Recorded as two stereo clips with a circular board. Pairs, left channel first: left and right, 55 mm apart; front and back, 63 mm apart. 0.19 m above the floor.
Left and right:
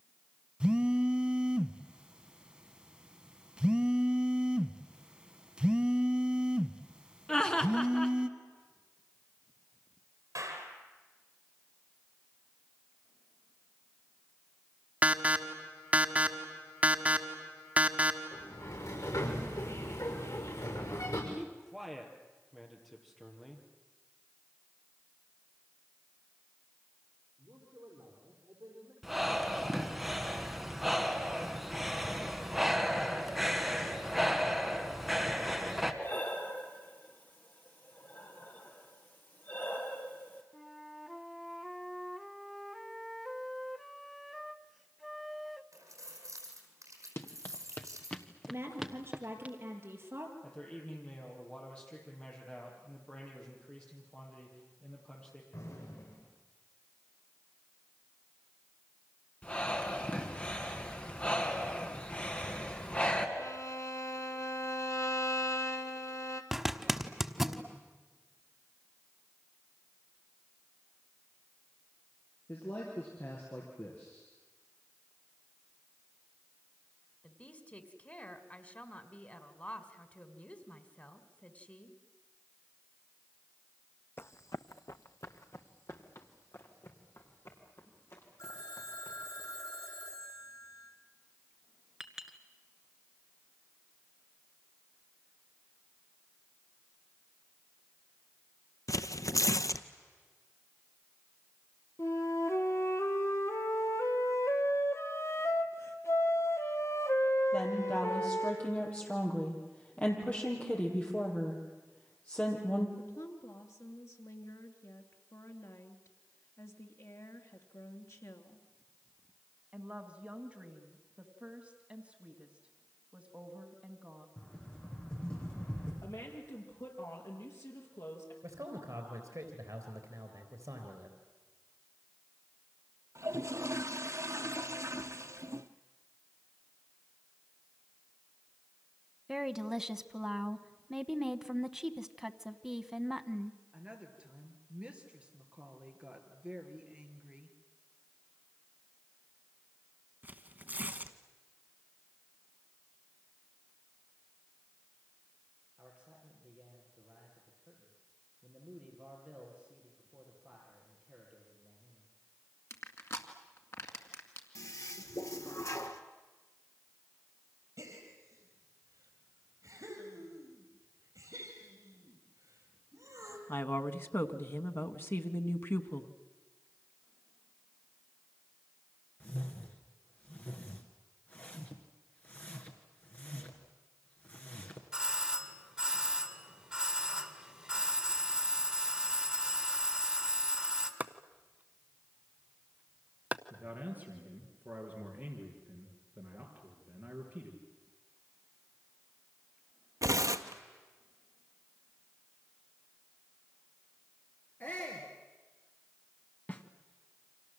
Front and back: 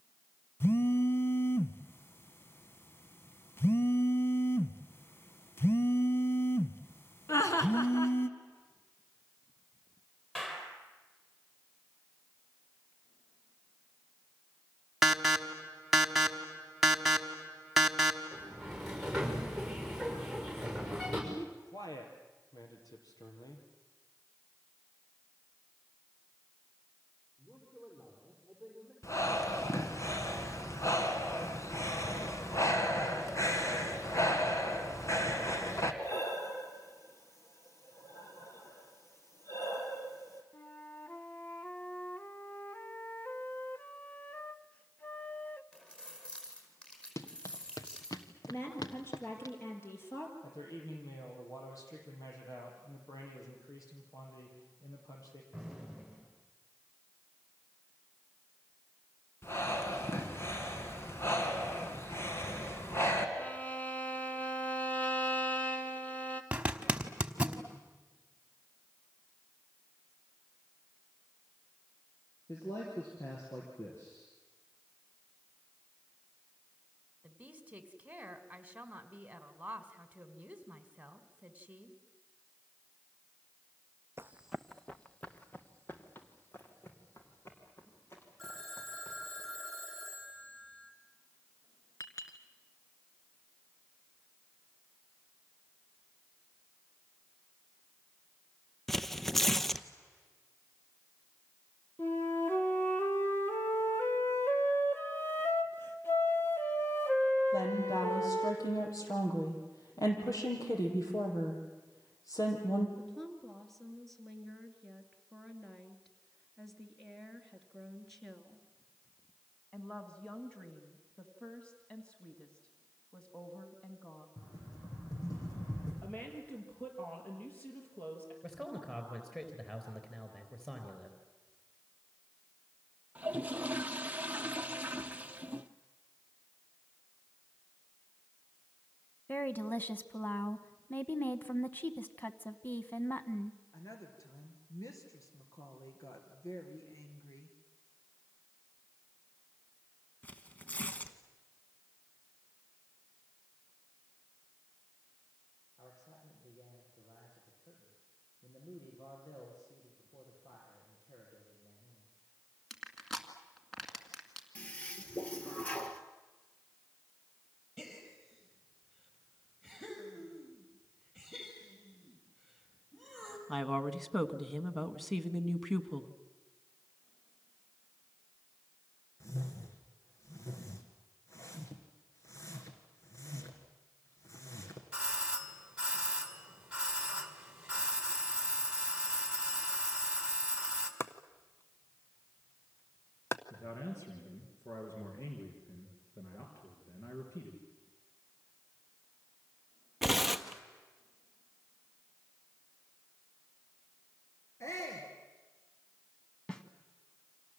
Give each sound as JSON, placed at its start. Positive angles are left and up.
{"t": 0.6, "sound": "a phone buzzing", "azimuth_deg": -25, "distance_m": 0.8}
{"t": 7.3, "sound": "laughter", "azimuth_deg": 20, "distance_m": 3.0}
{"t": 10.3, "sound": "a clap", "azimuth_deg": -80, "distance_m": 4.0}
{"t": 15.0, "sound": "an alarm", "azimuth_deg": -100, "distance_m": 1.5}
{"t": 18.3, "sound": "a sliding door", "azimuth_deg": 90, "distance_m": 6.5}
{"t": 21.3, "sound": "a man speaking", "azimuth_deg": 0, "distance_m": 4.5}
{"t": 27.4, "sound": "a man speaking", "azimuth_deg": -70, "distance_m": 6.0}
{"t": 29.0, "sound": "breathing", "azimuth_deg": -5, "distance_m": 2.0}
{"t": 36.0, "sound": "breathing", "azimuth_deg": 35, "distance_m": 3.0}
{"t": 40.5, "sound": "a flute", "azimuth_deg": 0, "distance_m": 0.8}
{"t": 45.7, "sound": "keys jangling", "azimuth_deg": -75, "distance_m": 5.0}
{"t": 47.2, "sound": "running footsteps", "azimuth_deg": 45, "distance_m": 1.9}
{"t": 48.5, "sound": "a woman speaking", "azimuth_deg": -50, "distance_m": 5.0}
{"t": 50.4, "sound": "a man speaking", "azimuth_deg": 20, "distance_m": 7.0}
{"t": 55.5, "sound": "an explosion", "azimuth_deg": 90, "distance_m": 9.0}
{"t": 59.4, "sound": "breathing", "azimuth_deg": 30, "distance_m": 2.5}
{"t": 63.4, "sound": "a violin", "azimuth_deg": 65, "distance_m": 1.4}
{"t": 66.5, "sound": "a zipper", "azimuth_deg": -170, "distance_m": 1.2}
{"t": 72.5, "sound": "a man speaking", "azimuth_deg": 40, "distance_m": 4.0}
{"t": 77.2, "sound": "a woman speaking", "azimuth_deg": 130, "distance_m": 1.8}
{"t": 84.2, "sound": "running footsteps", "azimuth_deg": 130, "distance_m": 0.6}
{"t": 88.4, "sound": "a phone ringing", "azimuth_deg": 85, "distance_m": 4.5}
{"t": 92.0, "sound": "a clink", "azimuth_deg": -10, "distance_m": 1.7}
{"t": 98.9, "sound": "tearing paper", "azimuth_deg": 85, "distance_m": 0.7}
{"t": 102.0, "sound": "a flute", "azimuth_deg": 55, "distance_m": 1.9}
{"t": 107.5, "sound": "a woman speaking", "azimuth_deg": 25, "distance_m": 5.5}
{"t": 113.0, "sound": "a woman speaking", "azimuth_deg": 85, "distance_m": 2.5}
{"t": 119.7, "sound": "a woman speaking", "azimuth_deg": -55, "distance_m": 1.8}
{"t": 124.4, "sound": "a rattle", "azimuth_deg": 20, "distance_m": 9.0}
{"t": 126.0, "sound": "a woman speaking", "azimuth_deg": 60, "distance_m": 5.0}
{"t": 128.4, "sound": "a man speaking", "azimuth_deg": -85, "distance_m": 3.5}
{"t": 133.2, "sound": "a toilet flushing", "azimuth_deg": -115, "distance_m": 0.8}
{"t": 139.3, "sound": "a woman speaking", "azimuth_deg": -15, "distance_m": 1.1}
{"t": 143.7, "sound": "a woman speaking", "azimuth_deg": -20, "distance_m": 4.0}
{"t": 150.2, "sound": "tearing paper", "azimuth_deg": -55, "distance_m": 1.2}
{"t": 155.8, "sound": "a man speaking", "azimuth_deg": -20, "distance_m": 5.0}
{"t": 162.7, "sound": "crushing", "azimuth_deg": 85, "distance_m": 2.0}
{"t": 164.6, "sound": "a toilet flushing", "azimuth_deg": 65, "distance_m": 1.5}
{"t": 167.8, "sound": "a gasp", "azimuth_deg": -85, "distance_m": 4.0}
{"t": 173.5, "sound": "a woman speaking", "azimuth_deg": 90, "distance_m": 1.3}
{"t": 179.2, "sound": "a whoosh", "azimuth_deg": 30, "distance_m": 2.5}
{"t": 184.9, "sound": "a doorbell", "azimuth_deg": -135, "distance_m": 1.8}
{"t": 191.0, "sound": "chopping", "azimuth_deg": -40, "distance_m": 0.7}
{"t": 193.5, "sound": "a man speaking", "azimuth_deg": -35, "distance_m": 3.5}
{"t": 200.0, "sound": "tearing paper", "azimuth_deg": -95, "distance_m": 0.8}
{"t": 204.6, "sound": "a shout", "azimuth_deg": 35, "distance_m": 3.5}
{"t": 206.5, "sound": "a snare drum", "azimuth_deg": 65, "distance_m": 1.5}